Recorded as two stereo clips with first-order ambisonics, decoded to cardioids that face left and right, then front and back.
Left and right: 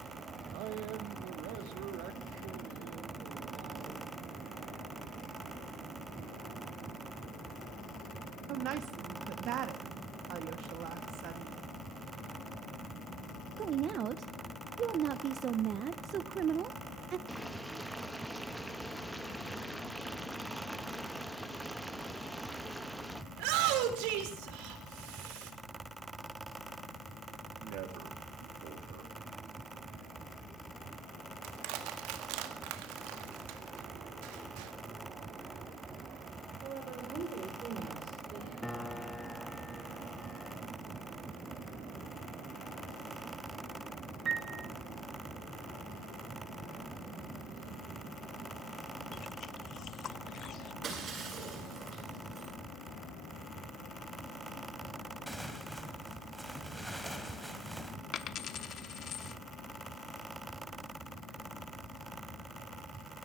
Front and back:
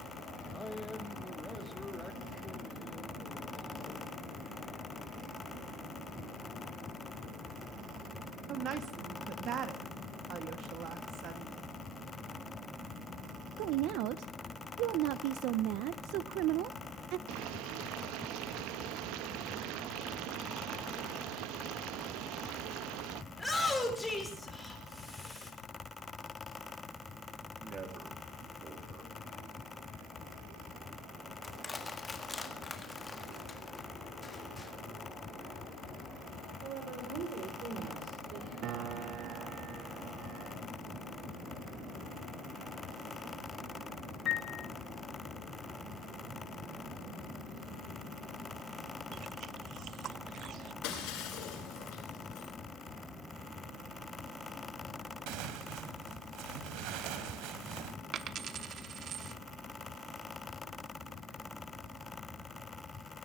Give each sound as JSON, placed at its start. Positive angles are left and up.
{"t": 0.5, "sound": "a man speaking", "azimuth_deg": -85, "distance_m": 0.9}
{"t": 8.5, "sound": "a woman speaking", "azimuth_deg": -130, "distance_m": 1.8}
{"t": 13.6, "sound": "a woman speaking", "azimuth_deg": -150, "distance_m": 0.6}
{"t": 17.3, "sound": "boiling", "azimuth_deg": 180, "distance_m": 0.7}
{"t": 23.3, "sound": "a shout", "azimuth_deg": -85, "distance_m": 4.0}
{"t": 27.6, "sound": "a man speaking", "azimuth_deg": -115, "distance_m": 2.5}
{"t": 31.4, "sound": "crushing", "azimuth_deg": -75, "distance_m": 1.7}
{"t": 36.6, "sound": "a woman speaking", "azimuth_deg": -145, "distance_m": 4.5}
{"t": 38.6, "sound": "a piano", "azimuth_deg": 175, "distance_m": 1.1}
{"t": 44.2, "sound": "a piano", "azimuth_deg": -30, "distance_m": 0.8}
{"t": 49.1, "sound": "chewing", "azimuth_deg": 140, "distance_m": 0.5}
{"t": 50.8, "sound": "breaking glass", "azimuth_deg": -25, "distance_m": 9.0}
{"t": 55.3, "sound": "tearing paper", "azimuth_deg": 180, "distance_m": 1.9}
{"t": 58.1, "sound": "a dropped coin", "azimuth_deg": 130, "distance_m": 0.9}